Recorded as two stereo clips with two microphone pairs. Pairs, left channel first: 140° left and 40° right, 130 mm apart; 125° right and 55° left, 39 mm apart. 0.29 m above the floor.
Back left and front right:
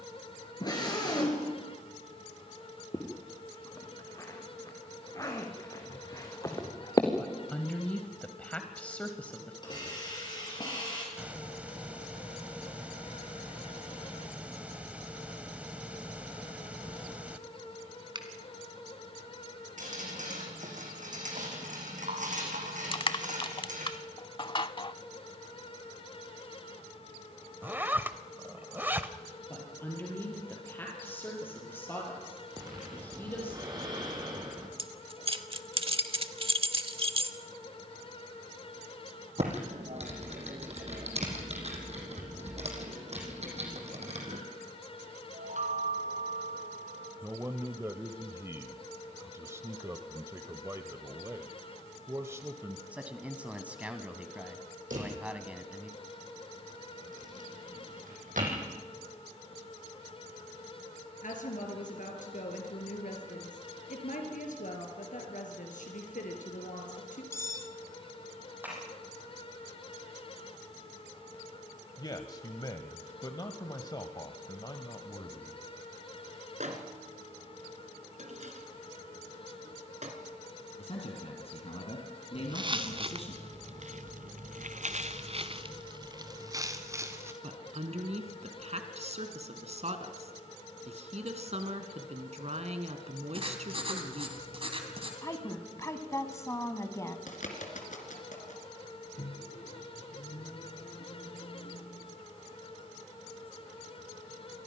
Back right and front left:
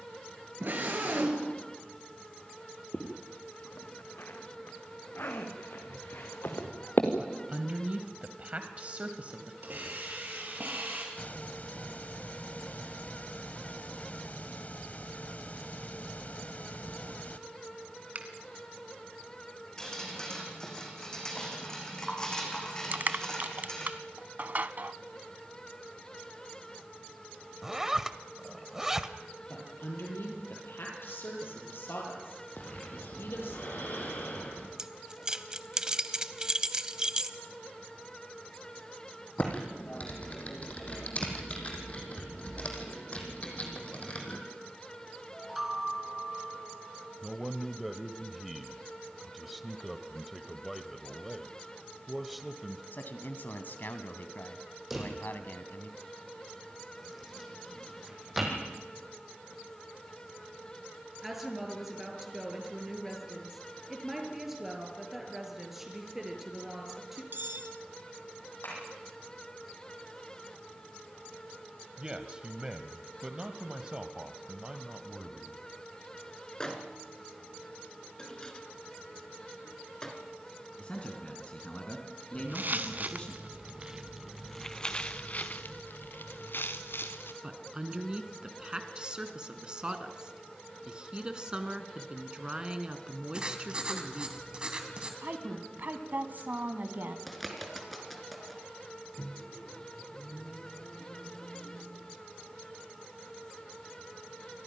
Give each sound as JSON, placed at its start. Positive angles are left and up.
{"t": 0.6, "sound": "a scream", "azimuth_deg": 85, "distance_m": 5.0}
{"t": 2.9, "sound": "a zipper", "azimuth_deg": -155, "distance_m": 4.0}
{"t": 7.2, "sound": "a woman speaking", "azimuth_deg": 70, "distance_m": 1.2}
{"t": 9.6, "sound": "a hiss", "azimuth_deg": 85, "distance_m": 6.5}
{"t": 11.2, "sound": "a hiss", "azimuth_deg": -115, "distance_m": 1.0}
{"t": 18.1, "sound": "a finger snap", "azimuth_deg": 15, "distance_m": 2.5}
{"t": 19.8, "sound": "dripping", "azimuth_deg": -55, "distance_m": 4.5}
{"t": 22.9, "sound": "crushing", "azimuth_deg": 95, "distance_m": 0.6}
{"t": 27.6, "sound": "a zipper", "azimuth_deg": 10, "distance_m": 1.0}
{"t": 29.5, "sound": "a woman speaking", "azimuth_deg": -145, "distance_m": 8.0}
{"t": 32.6, "sound": "breathing", "azimuth_deg": -95, "distance_m": 5.5}
{"t": 34.8, "sound": "keys jangling", "azimuth_deg": -10, "distance_m": 0.8}
{"t": 39.4, "sound": "typing on a keyboard", "azimuth_deg": -70, "distance_m": 4.0}
{"t": 45.3, "sound": "a chime", "azimuth_deg": -30, "distance_m": 2.0}
{"t": 47.2, "sound": "a man speaking", "azimuth_deg": -30, "distance_m": 1.0}
{"t": 52.9, "sound": "a man speaking", "azimuth_deg": -115, "distance_m": 2.0}
{"t": 54.9, "sound": "a drawer", "azimuth_deg": -30, "distance_m": 6.0}
{"t": 61.2, "sound": "a woman speaking", "azimuth_deg": 135, "distance_m": 5.5}
{"t": 67.3, "sound": "cutlery clinking", "azimuth_deg": 75, "distance_m": 1.4}
{"t": 68.6, "sound": "tapping", "azimuth_deg": -110, "distance_m": 9.5}
{"t": 72.0, "sound": "a man speaking", "azimuth_deg": 105, "distance_m": 1.4}
{"t": 76.6, "sound": "a microwave", "azimuth_deg": -55, "distance_m": 2.5}
{"t": 80.8, "sound": "a man speaking", "azimuth_deg": 175, "distance_m": 3.0}
{"t": 82.3, "sound": "footsteps", "azimuth_deg": 20, "distance_m": 1.9}
{"t": 87.4, "sound": "a woman speaking", "azimuth_deg": -10, "distance_m": 2.5}
{"t": 93.3, "sound": "writing", "azimuth_deg": -5, "distance_m": 2.5}
{"t": 95.2, "sound": "a woman speaking", "azimuth_deg": 80, "distance_m": 2.5}
{"t": 97.3, "sound": "a bird", "azimuth_deg": 145, "distance_m": 3.5}
{"t": 99.2, "sound": "a microwave", "azimuth_deg": -175, "distance_m": 3.5}